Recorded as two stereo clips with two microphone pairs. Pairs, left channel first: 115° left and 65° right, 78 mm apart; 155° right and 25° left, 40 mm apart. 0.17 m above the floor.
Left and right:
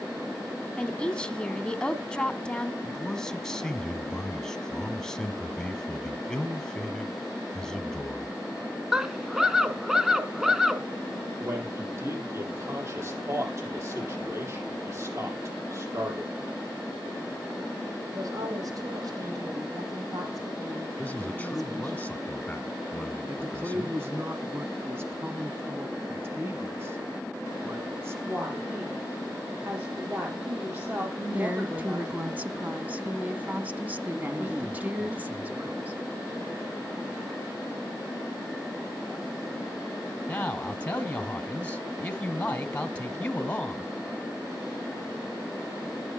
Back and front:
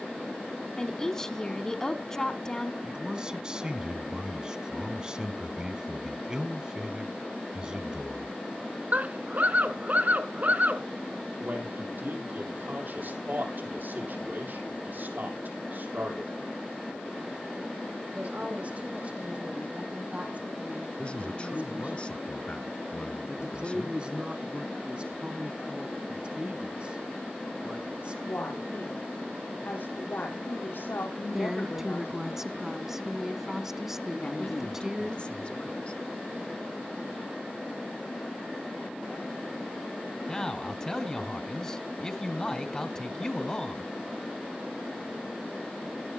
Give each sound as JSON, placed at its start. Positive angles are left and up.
{"t": 0.8, "sound": "a woman speaking", "azimuth_deg": 170, "distance_m": 1.0}
{"t": 2.8, "sound": "a man speaking", "azimuth_deg": 45, "distance_m": 1.3}
{"t": 8.9, "sound": "a scream", "azimuth_deg": 15, "distance_m": 1.5}
{"t": 11.4, "sound": "a man speaking", "azimuth_deg": -10, "distance_m": 6.5}
{"t": 18.1, "sound": "a woman speaking", "azimuth_deg": -25, "distance_m": 7.0}
{"t": 21.0, "sound": "a man speaking", "azimuth_deg": 175, "distance_m": 2.0}
{"t": 23.3, "sound": "a man speaking", "azimuth_deg": -20, "distance_m": 1.4}
{"t": 28.2, "sound": "a woman speaking", "azimuth_deg": -130, "distance_m": 6.0}
{"t": 31.3, "sound": "a woman speaking", "azimuth_deg": -40, "distance_m": 1.6}
{"t": 34.2, "sound": "a man speaking", "azimuth_deg": -115, "distance_m": 1.9}
{"t": 40.3, "sound": "a man speaking", "azimuth_deg": 160, "distance_m": 1.3}